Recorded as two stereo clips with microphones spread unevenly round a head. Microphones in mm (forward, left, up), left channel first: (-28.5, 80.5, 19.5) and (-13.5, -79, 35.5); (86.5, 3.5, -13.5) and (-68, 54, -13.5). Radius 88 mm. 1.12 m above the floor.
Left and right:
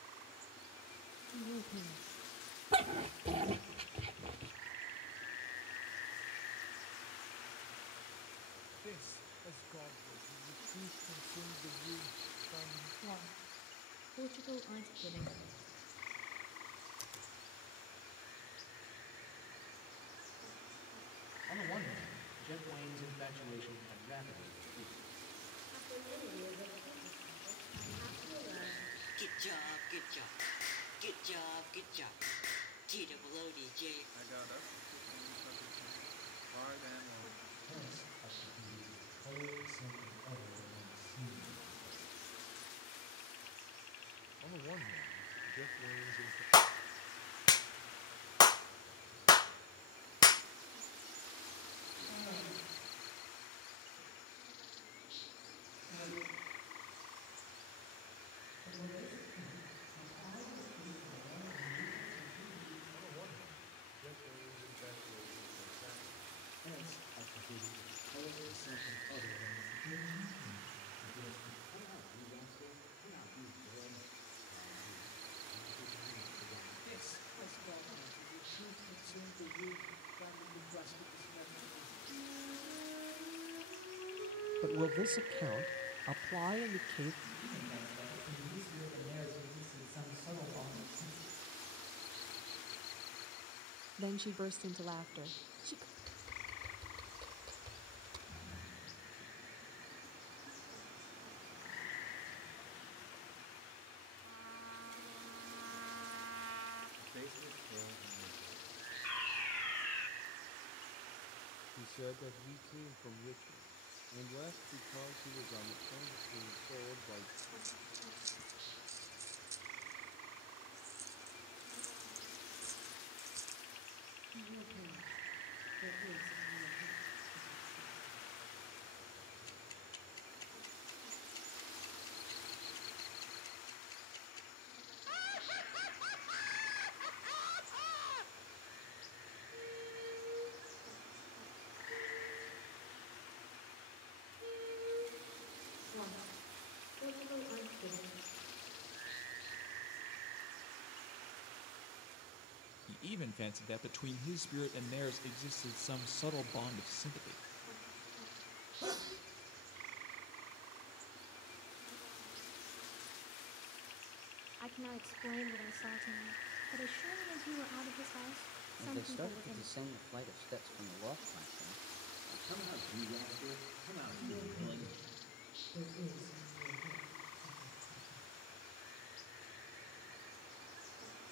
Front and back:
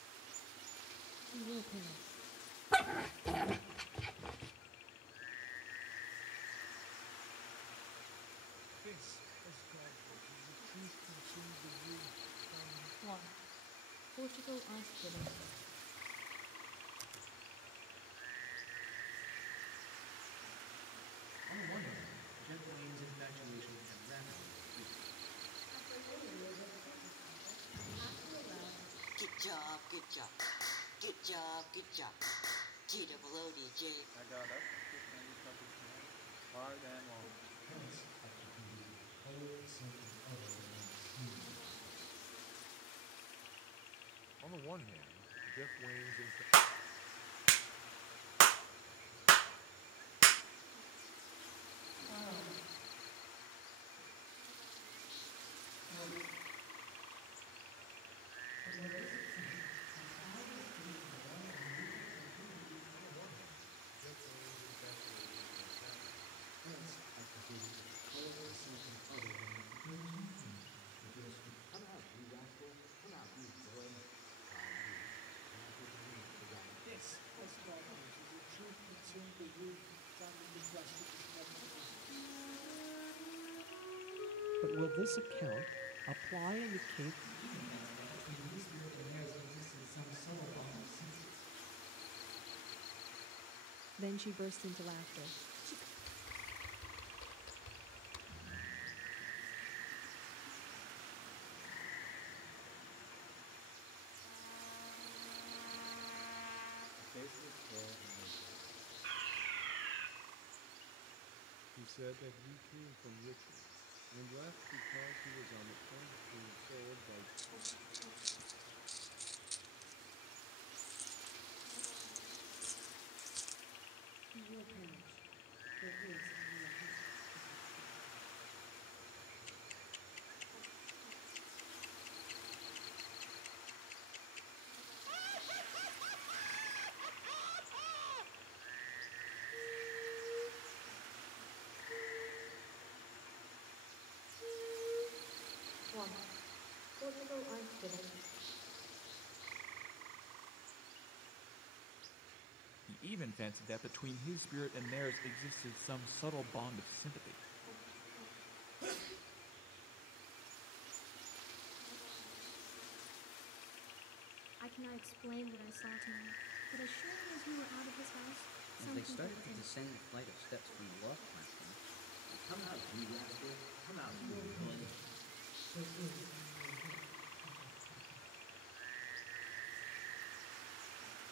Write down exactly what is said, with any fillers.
This is God. Please consume the view from one. Portugal ice filling. On the one hand, Jeff Wayne's infatuation had rapidly increased. Good job, good job. Good job, good job. T double O D J. I got it. Far than all. Hence, I should be whole something other than seen. On the one hand, Jeff Wayne's infatuation. This was God. She consumed the youth from the rest of his. But will this account apply in the case? Then she burst into laughter. She He said that he came from Richard and left because he was on the point of being sold by... Portugal ice filling. He even fancied that between his spirit and theirs existed some subtle bond of sympathy. I cannot explain what I saw tonight, but as surely as we were out of this house, some they started to descend the flight of steps from the loft platform. Come out, you rascal! Come out, you villain!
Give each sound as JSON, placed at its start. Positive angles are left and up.
{"t": 1.3, "sound": "a woman speaking", "azimuth_deg": 80, "distance_m": 1.3}
{"t": 2.7, "sound": "a dog barking", "azimuth_deg": -105, "distance_m": 0.8}
{"t": 8.8, "sound": "a man speaking", "azimuth_deg": 170, "distance_m": 1.0}
{"t": 13.0, "sound": "a woman speaking", "azimuth_deg": 45, "distance_m": 1.4}
{"t": 15.2, "sound": "a door slam", "azimuth_deg": 100, "distance_m": 4.5}
{"t": 17.0, "sound": "a finger snap", "azimuth_deg": 150, "distance_m": 5.0}
{"t": 21.5, "sound": "a man speaking", "azimuth_deg": 155, "distance_m": 7.5}
{"t": 25.7, "sound": "a woman speaking", "azimuth_deg": -25, "distance_m": 5.5}
{"t": 27.7, "sound": "a splash", "azimuth_deg": 60, "distance_m": 0.6}
{"t": 29.2, "sound": "singing", "azimuth_deg": 45, "distance_m": 1.1}
{"t": 34.1, "sound": "a man speaking", "azimuth_deg": -105, "distance_m": 1.6}
{"t": 37.7, "sound": "a man speaking", "azimuth_deg": 25, "distance_m": 8.0}
{"t": 44.4, "sound": "a man speaking", "azimuth_deg": 60, "distance_m": 0.6}
{"t": 46.5, "sound": "a clap", "azimuth_deg": 160, "distance_m": 0.6}
{"t": 52.0, "sound": "a cough", "azimuth_deg": 45, "distance_m": 9.0}
{"t": 58.6, "sound": "a man speaking", "azimuth_deg": 30, "distance_m": 8.5}
{"t": 62.9, "sound": "a man speaking", "azimuth_deg": 0, "distance_m": 5.0}
{"t": 66.6, "sound": "a man speaking", "azimuth_deg": 145, "distance_m": 3.5}
{"t": 69.7, "sound": "a man speaking", "azimuth_deg": -15, "distance_m": 10.0}
{"t": 71.7, "sound": "a man speaking", "azimuth_deg": 45, "distance_m": 4.0}
{"t": 76.8, "sound": "a man speaking", "azimuth_deg": 120, "distance_m": 2.5}
{"t": 82.1, "sound": "a flute", "azimuth_deg": -35, "distance_m": 7.5}
{"t": 84.6, "sound": "a man speaking", "azimuth_deg": -145, "distance_m": 0.9}
{"t": 87.2, "sound": "a man speaking", "azimuth_deg": -5, "distance_m": 10.0}
{"t": 94.0, "sound": "a woman speaking", "azimuth_deg": -145, "distance_m": 0.9}
{"t": 96.0, "sound": "typing on a keyboard", "azimuth_deg": -20, "distance_m": 4.0}
{"t": 98.3, "sound": "a splash", "azimuth_deg": 175, "distance_m": 4.0}
{"t": 104.2, "sound": "a trumpet", "azimuth_deg": -70, "distance_m": 1.7}
{"t": 107.0, "sound": "a man speaking", "azimuth_deg": -75, "distance_m": 2.0}
{"t": 109.0, "sound": "a fire alarm", "azimuth_deg": 175, "distance_m": 4.0}
{"t": 111.8, "sound": "a man speaking", "azimuth_deg": 150, "distance_m": 0.9}
{"t": 117.4, "sound": "a dropped coin", "azimuth_deg": -105, "distance_m": 0.5}
{"t": 124.3, "sound": "a woman speaking", "azimuth_deg": -60, "distance_m": 1.9}
{"t": 129.5, "sound": "ticking", "azimuth_deg": 25, "distance_m": 1.8}
{"t": 135.1, "sound": "laughter", "azimuth_deg": 115, "distance_m": 1.7}
{"t": 139.5, "sound": "a squeak", "azimuth_deg": -115, "distance_m": 1.4}
{"t": 145.9, "sound": "a woman speaking", "azimuth_deg": 75, "distance_m": 4.0}
{"t": 152.9, "sound": "a man speaking", "azimuth_deg": 60, "distance_m": 0.8}
{"t": 158.8, "sound": "a sneeze", "azimuth_deg": -155, "distance_m": 1.5}
{"t": 164.6, "sound": "a woman speaking", "azimuth_deg": 0, "distance_m": 1.9}
{"t": 168.8, "sound": "a man speaking", "azimuth_deg": -20, "distance_m": 1.2}
{"t": 172.5, "sound": "a man speaking", "azimuth_deg": -30, "distance_m": 3.5}
{"t": 174.1, "sound": "a woman speaking", "azimuth_deg": 35, "distance_m": 6.0}